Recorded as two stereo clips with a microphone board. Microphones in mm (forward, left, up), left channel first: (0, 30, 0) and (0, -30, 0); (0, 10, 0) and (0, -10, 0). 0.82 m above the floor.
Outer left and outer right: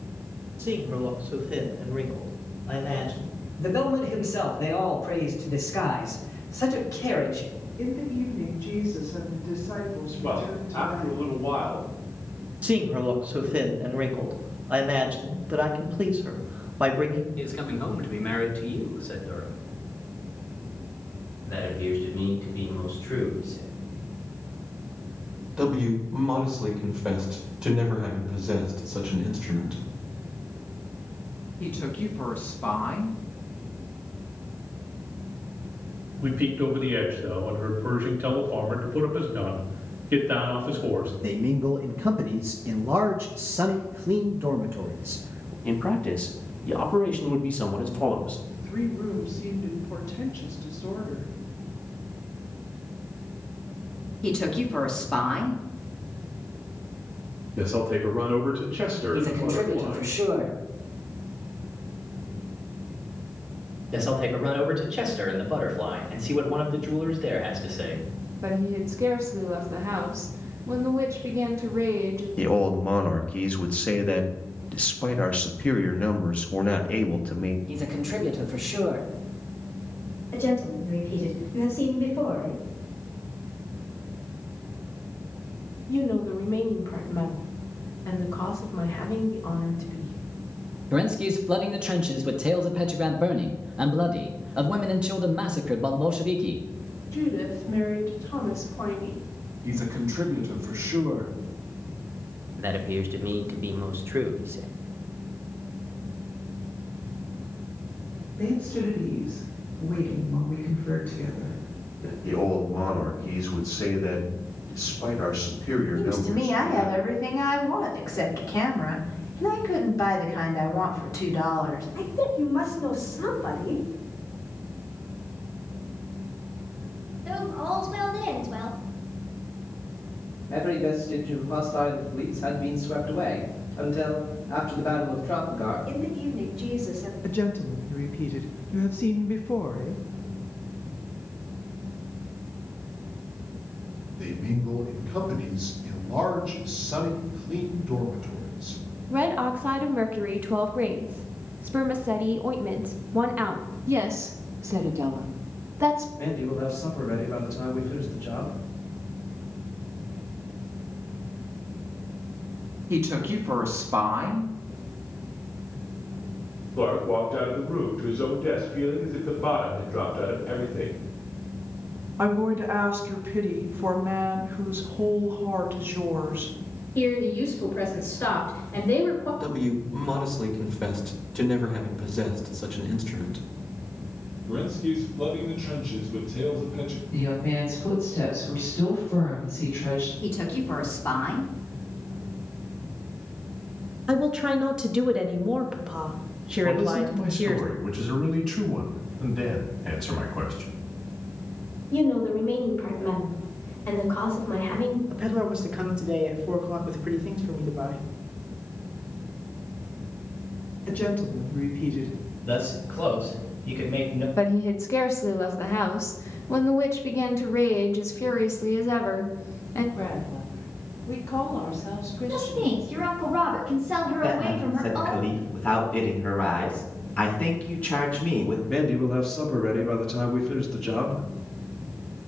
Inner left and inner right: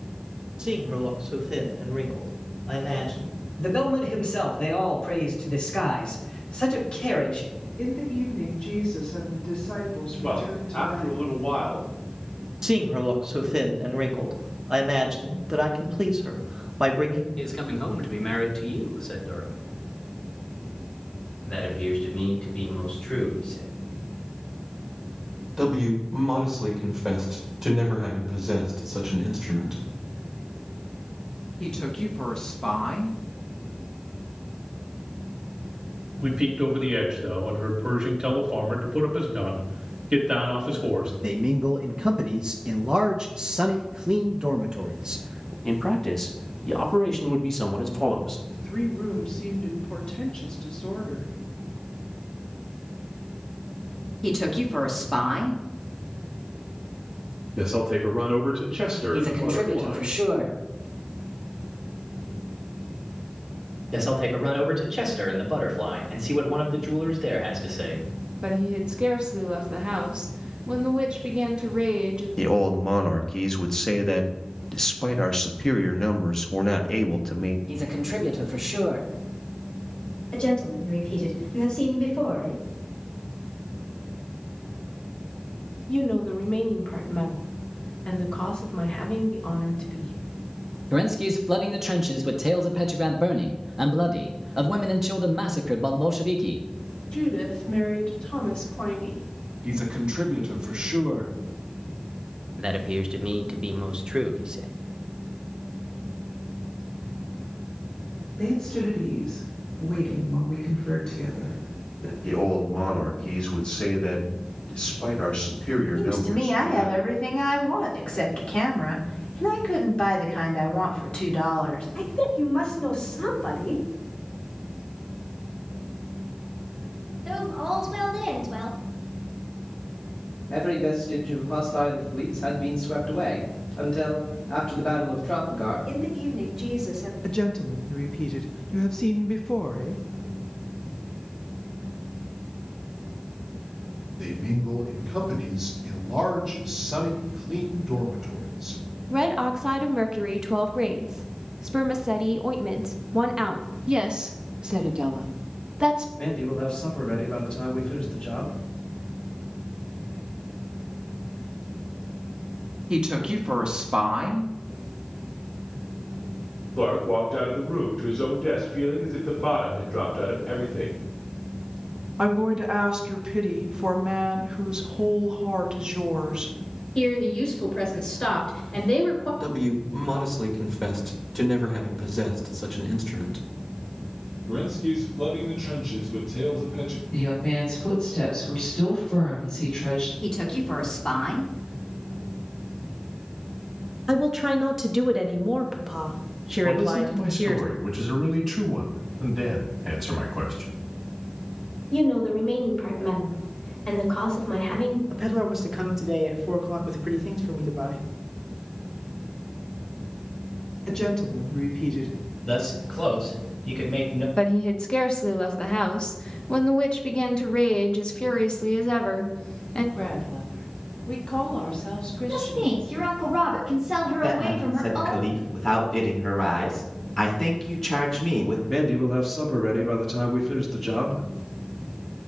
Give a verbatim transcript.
seeing her look so thin and wrinkled, I imagined. The bellman himself, they all praised to the skies. Such a carriage. In the evening, Jesus and the disciples returned to after a little while. Seeing her look so thin and wrinkled, I imagined that I can please her by bringing... He is coming home to be married to you, said Durham. That appears to me to be most true, he said. W modestly confessed to never having possessed such an instrument. He took you for a spy? We peeked over the edge, though, and heard Pershing tell the farmer to put up his gun, get down off his horse. They mingle in companies in large, sunny, clean dormitories. In practice, the operation would be somewhat as follows. Three rooms seemed in portentous disorder. He took you for a spy? Guess I'll take a run over to Chester. He's a contributor for sure. Guess I'll take a run over to Chester in the Butterfly and see what one of the jewelers there has to say. But he had scarcely left the house when the witch began to rage. The old monarchies would say that despite our superior numbers, we're not able to make... He's a contributor for sure. A gentleman, he repeated. You have seen him before, eh? You know the remaining part, madam, and the cause of my having the honor to be here. Kerensky is flooding the trenches with tales of Petrograd burning and bloody, of women and children massacred by the Bolsheviki. Judith married Thomas Quiney. He's a contributor for sure. That appears to me to be most true, he said. They had stood at ease, waiting while we conferred together. The old monarchies would say that despite our superior numbers... Seems to me I have everything I want except a camera, and I couldn't buy the kind I want for two dollars. I think you must know somebody. So all's well that ends well. Every vestige of hostile fleets had been swept away, until after the Battle of Trafalgar. In the evening, Jesus and... A gentleman, he repeated. You have seen him before, eh? They mingle in companies in large, sunny, clean dormitories. Red oxide of mercury, twelve grains. Spermaceti ointment, one ounce. Yes, said Adela. That's... Maybe we'll have supper ready by the time we finish the job. He took you for a spy? Clark walked out of the room to his own desk, feeling as if the bottom had dropped out of everything. I'm going to ask your pity for a man whose whole heart is yours. Here the useful presents stopped, and they were... W modestly confessed to never having possessed such an instrument. Kerensky's flooding the trenches with tales of Petrograd. The young man's footsteps were still firm as he trudged. He took you for a spy? I will try not to do it anymore, Papa, she replied. Well, listen to my story, which is a really true one, and then answer my question. You know the remaining part, madam, and the cause of my having... A peddler was to come today at four o'clock with pretty things for me to buy. A gentleman, he repeated. Thus close, you could make no... But he had scarcely left the house when the witch began to rage as furiously as ever, and... Grandmother, we call ourselves Christians. Just think, your Uncle Robert can sell her that away from her said own... said the Caliph without bidding her rise. I think you charge me with... Mandy will have supper ready by the time we finish the job.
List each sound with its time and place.
0.6 s a man speaking: 45° right (ahead or behind), 1.4 m; by 3.5 s 50° left (ahead or behind), 1.5 m
3.6 s a man speaking: 70° left (ahead or behind), 2.5 m
7.8 s a woman speaking: 55° left (ahead or behind), 2.5 m
10.2 s a man speaking: 80° left, 3.5 m
12.6 s a man speaking: 20° right (ahead or behind), 1.1 m
17.4 s a man speaking: 25° left (ahead or behind), 1.4 m
21.4 s a man speaking: 75° left (ahead or behind), 3.5 m
25.6 s a man speaking: 15° right (ahead or behind), 3 m
31.6 s a woman speaking: 30° left (ahead or behind), 0.8 m
36.2 s a man speaking: 35° right (ahead or behind), 2.5 m
41.2 s a man speaking: 40° right (ahead or behind), 0.6 m
45.6 s a man speaking: 25° left (ahead or behind), 1.1 m
48.5 s a woman speaking: 55° left (ahead or behind), 1.3 m
54.2 s a woman speaking: 15° left (ahead or behind), 1.4 m
57.6 s a man speaking: 15° right (ahead or behind), 1.3 m
59.1 s a man speaking: 65° right (ahead or behind), 2.0 m
63.9 s a man speaking: 5° right (ahead or behind), 2.5 m
68.4 s a woman speaking: 50° right (ahead or behind), 1.1 m
72.4 s a man speaking: 25° left (ahead or behind), 0.8 m
77.7 s a man speaking: centre (ahead or behind), 1.8 m
80.3 s a woman speaking: 50° left (ahead or behind), 3 m
85.9 s a woman speaking: 60° left (ahead or behind), 1.3 m
90.9 s a man speaking: 15° right (ahead or behind), 0.7 m
97.1 s a woman speaking: 65° left (ahead or behind), 2.5 m
99.6 s a man speaking: 55° right (ahead or behind), 1.5 m
102.6 s a man speaking: 40° right (ahead or behind), 0.6 m
108.4 s a woman speaking: 35° left (ahead or behind), 2.5 m
112.2 s a man speaking: 80° left, 3.5 m
116.0 s a woman speaking: 70° left (ahead or behind), 2.5 m
122.0 s a woman speaking: 65° left (ahead or behind), 2.5 m
127.2 s a woman speaking: 10° right (ahead or behind), 2 m
130.5 s a man speaking: 50° left (ahead or behind), 1.3 m
135.9 s a woman speaking: centre (ahead or behind), 2.5 m
137.2 s a woman speaking: 35° left (ahead or behind), 0.6 m
144.2 s a man speaking: centre (ahead or behind), 3 m
149.1 s a woman speaking: 30° right (ahead or behind), 0.8 m
153.9 s a woman speaking: 50° right (ahead or behind), 0.9 m
156.2 s a man speaking: 65° left (ahead or behind), 3 m
162.9 s a woman speaking: 50° right (ahead or behind), 1.2 m
166.8 s a man speaking: 40° left (ahead or behind), 2 m
172.2 s a woman speaking: 40° right (ahead or behind), 1.1 m
176.9 s a woman speaking: 45° left (ahead or behind), 3.5 m
179.4 s a man speaking: 15° left (ahead or behind), 1.4 m
184.5 s a man speaking: 5° left (ahead or behind), 1.7 m
187.1 s a woman speaking: 60° left (ahead or behind), 3 m
190.2 s a woman speaking: 40° left (ahead or behind), 1.6 m
194.1 s a woman speaking: 10° right (ahead or behind), 1.0 m
196.6 s a man speaking: centre (ahead or behind), 4 m
201.9 s a woman speaking: 45° left (ahead or behind), 2.5 m
205.1 s a man speaking: 15° right (ahead or behind), 1.1 m
210.9 s a woman speaking: 30° left (ahead or behind), 2 m
212.4 s a man speaking: 40° left (ahead or behind), 4 m
214.4 s a woman speaking: 50° left (ahead or behind), 0.9 m
219.9 s a woman speaking: 55° left (ahead or behind), 1.2 m
222.3 s a woman speaking: 10° right (ahead or behind), 1.6 m
224.2 s a man speaking: 25° left (ahead or behind), 2.5 m
228.7 s a man speaking: 5° left (ahead or behind), 1.6 m